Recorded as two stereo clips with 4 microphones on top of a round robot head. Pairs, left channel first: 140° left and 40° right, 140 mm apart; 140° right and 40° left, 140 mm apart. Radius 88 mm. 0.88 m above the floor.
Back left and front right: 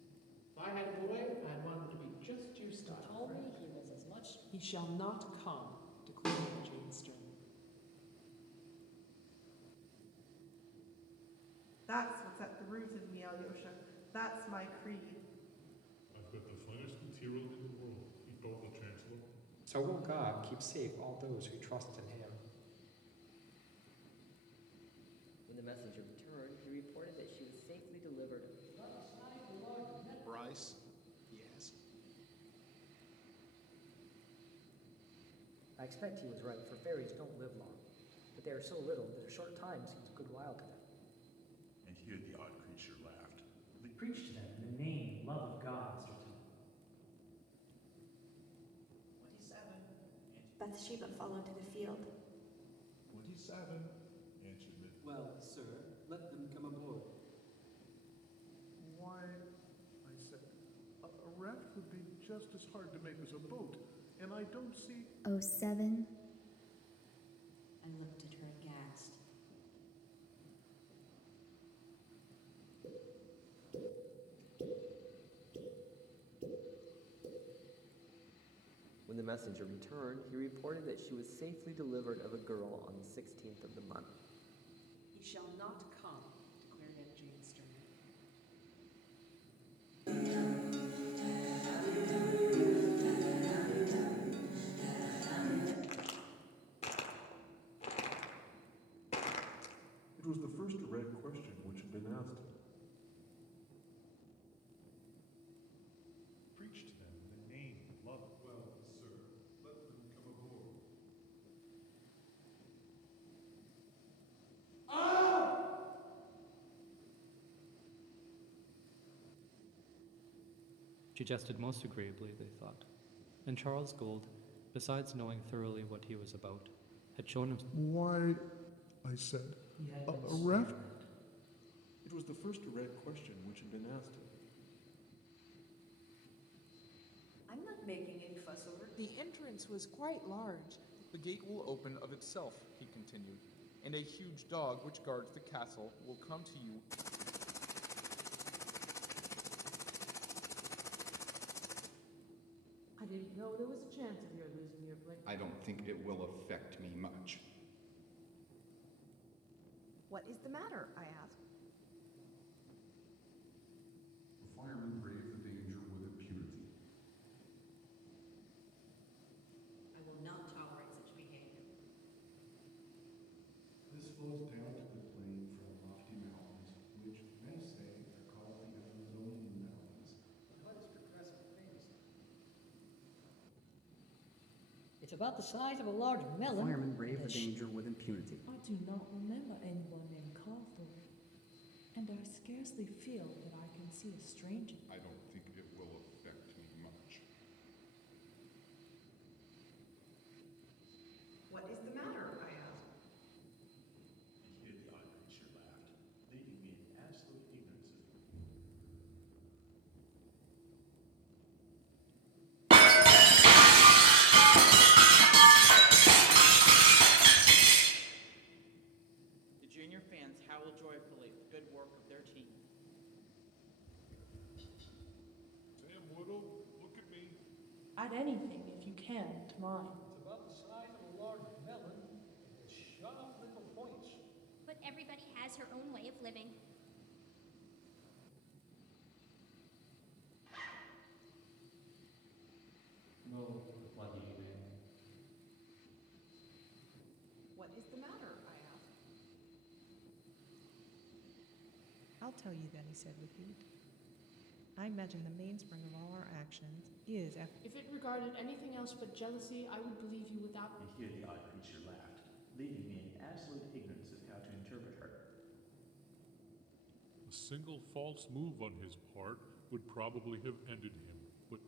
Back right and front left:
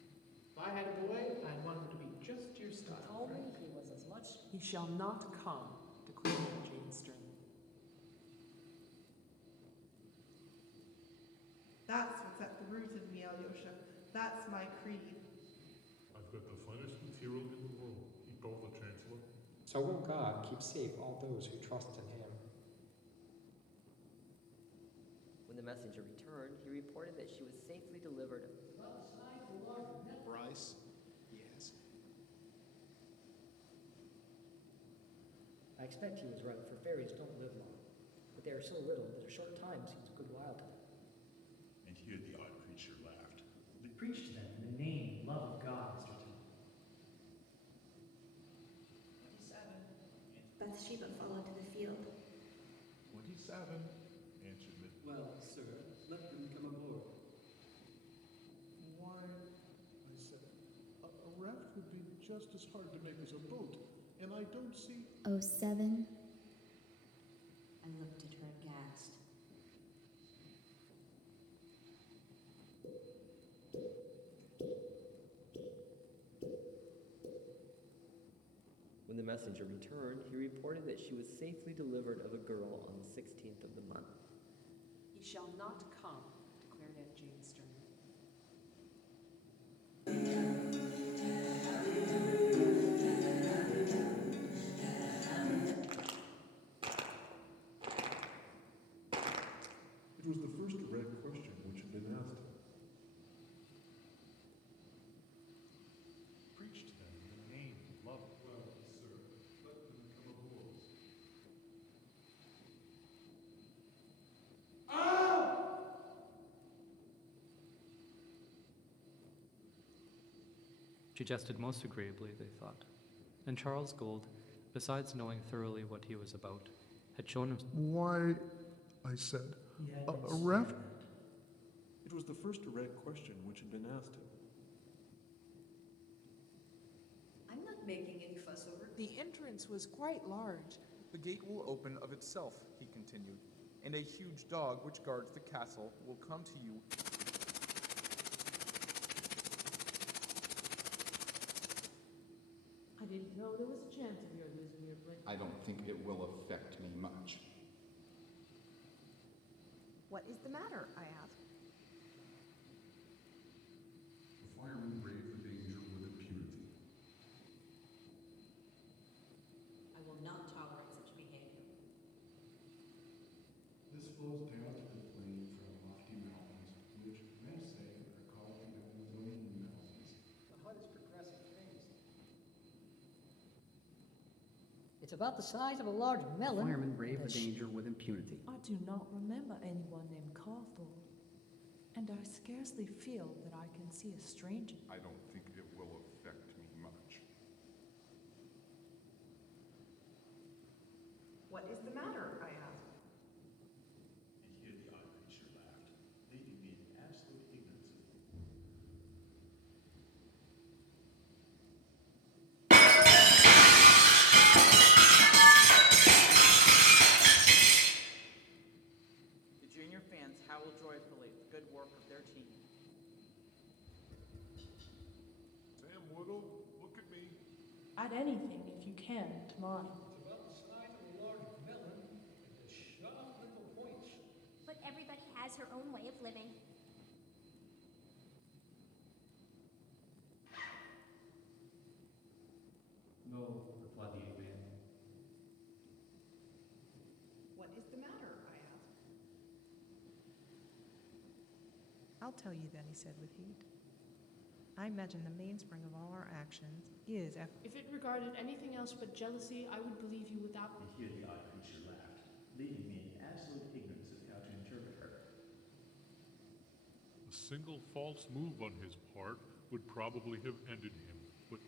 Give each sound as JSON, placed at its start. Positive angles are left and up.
{"t": 0.6, "sound": "a woman speaking", "azimuth_deg": 180, "distance_m": 3.0}
{"t": 2.9, "sound": "a man speaking", "azimuth_deg": 105, "distance_m": 2.0}
{"t": 4.5, "sound": "a woman speaking", "azimuth_deg": 110, "distance_m": 1.3}
{"t": 6.2, "sound": "a snare drum", "azimuth_deg": -135, "distance_m": 2.0}
{"t": 11.9, "sound": "a woman speaking", "azimuth_deg": -145, "distance_m": 1.8}
{"t": 16.1, "sound": "a man speaking", "azimuth_deg": 115, "distance_m": 2.5}
{"t": 19.7, "sound": "a man speaking", "azimuth_deg": -10, "distance_m": 2.0}
{"t": 25.5, "sound": "a man speaking", "azimuth_deg": 130, "distance_m": 1.4}
{"t": 28.6, "sound": "a man speaking", "azimuth_deg": -135, "distance_m": 6.5}
{"t": 30.2, "sound": "a man speaking", "azimuth_deg": -125, "distance_m": 1.2}
{"t": 35.8, "sound": "a man speaking", "azimuth_deg": 30, "distance_m": 1.5}
{"t": 41.8, "sound": "a man speaking", "azimuth_deg": -110, "distance_m": 1.7}
{"t": 44.0, "sound": "a man speaking", "azimuth_deg": -145, "distance_m": 2.5}
{"t": 49.2, "sound": "a man speaking", "azimuth_deg": -105, "distance_m": 5.0}
{"t": 50.6, "sound": "a woman speaking", "azimuth_deg": 45, "distance_m": 2.5}
{"t": 53.1, "sound": "a man speaking", "azimuth_deg": 115, "distance_m": 1.2}
{"t": 55.0, "sound": "a man speaking", "azimuth_deg": 25, "distance_m": 2.5}
{"t": 58.8, "sound": "a man speaking", "azimuth_deg": 65, "distance_m": 1.5}
{"t": 65.2, "sound": "a woman speaking", "azimuth_deg": 85, "distance_m": 0.5}
{"t": 67.8, "sound": "a woman speaking", "azimuth_deg": 95, "distance_m": 2.0}
{"t": 72.8, "sound": "a pop", "azimuth_deg": -90, "distance_m": 4.5}
{"t": 79.1, "sound": "a man speaking", "azimuth_deg": 25, "distance_m": 0.9}
{"t": 85.1, "sound": "a woman speaking", "azimuth_deg": -50, "distance_m": 1.5}
{"t": 90.1, "sound": "a guitar", "azimuth_deg": -90, "distance_m": 2.0}
{"t": 95.8, "sound": "a crack", "azimuth_deg": 95, "distance_m": 1.2}
{"t": 100.2, "sound": "a man speaking", "azimuth_deg": 65, "distance_m": 1.8}
{"t": 106.6, "sound": "a man speaking", "azimuth_deg": 175, "distance_m": 1.7}
{"t": 108.4, "sound": "a man speaking", "azimuth_deg": -130, "distance_m": 4.0}
{"t": 114.9, "sound": "a scream", "azimuth_deg": -165, "distance_m": 6.0}
{"t": 121.2, "sound": "a man speaking", "azimuth_deg": -45, "distance_m": 0.6}
{"t": 127.7, "sound": "a man speaking", "azimuth_deg": 120, "distance_m": 0.5}
{"t": 129.8, "sound": "a man speaking", "azimuth_deg": -120, "distance_m": 7.0}
{"t": 132.1, "sound": "a man speaking", "azimuth_deg": 180, "distance_m": 1.0}
{"t": 137.5, "sound": "a woman speaking", "azimuth_deg": -140, "distance_m": 1.9}
{"t": 139.0, "sound": "a woman speaking", "azimuth_deg": 180, "distance_m": 0.6}
{"t": 141.1, "sound": "a man speaking", "azimuth_deg": 95, "distance_m": 0.6}
{"t": 146.9, "sound": "typing on a keyboard", "azimuth_deg": -150, "distance_m": 0.6}
{"t": 153.0, "sound": "a woman speaking", "azimuth_deg": -100, "distance_m": 1.1}
{"t": 155.3, "sound": "a man speaking", "azimuth_deg": -10, "distance_m": 1.3}
{"t": 160.1, "sound": "a woman speaking", "azimuth_deg": -5, "distance_m": 0.7}
{"t": 164.4, "sound": "a man speaking", "azimuth_deg": -145, "distance_m": 4.5}
{"t": 169.9, "sound": "a woman speaking", "azimuth_deg": 165, "distance_m": 4.0}
{"t": 173.9, "sound": "a man speaking", "azimuth_deg": -100, "distance_m": 7.0}
{"t": 180.5, "sound": "a man speaking", "azimuth_deg": 135, "distance_m": 4.0}
{"t": 185.0, "sound": "a man speaking", "azimuth_deg": 165, "distance_m": 1.0}
{"t": 186.5, "sound": "a man speaking", "azimuth_deg": 105, "distance_m": 0.8}
{"t": 188.5, "sound": "a woman speaking", "azimuth_deg": 125, "distance_m": 1.3}
{"t": 194.9, "sound": "a man speaking", "azimuth_deg": 145, "distance_m": 1.4}
{"t": 201.5, "sound": "a woman speaking", "azimuth_deg": 140, "distance_m": 3.5}
{"t": 204.4, "sound": "a man speaking", "azimuth_deg": -95, "distance_m": 4.5}
{"t": 208.2, "sound": "an explosion", "azimuth_deg": 140, "distance_m": 3.5}
{"t": 212.7, "sound": "breaking glass", "azimuth_deg": 10, "distance_m": 1.0}
{"t": 219.6, "sound": "a woman speaking", "azimuth_deg": -70, "distance_m": 1.2}
{"t": 223.8, "sound": "tapping", "azimuth_deg": 180, "distance_m": 4.0}
{"t": 225.8, "sound": "a man speaking", "azimuth_deg": 155, "distance_m": 1.2}
{"t": 228.0, "sound": "a woman speaking", "azimuth_deg": -90, "distance_m": 1.5}
{"t": 230.0, "sound": "a man speaking", "azimuth_deg": 25, "distance_m": 3.0}
{"t": 234.7, "sound": "a woman speaking", "azimuth_deg": -30, "distance_m": 1.2}
{"t": 240.5, "sound": "a zipper", "azimuth_deg": -130, "distance_m": 2.0}
{"t": 243.2, "sound": "a man speaking", "azimuth_deg": -160, "distance_m": 6.0}
{"t": 247.6, "sound": "a woman speaking", "azimuth_deg": 10, "distance_m": 1.7}
{"t": 252.2, "sound": "a woman speaking", "azimuth_deg": -45, "distance_m": 0.6}
{"t": 257.6, "sound": "a woman speaking", "azimuth_deg": -175, "distance_m": 1.6}
{"t": 260.8, "sound": "a man speaking", "azimuth_deg": -130, "distance_m": 2.0}
{"t": 267.3, "sound": "a man speaking", "azimuth_deg": -40, "distance_m": 0.5}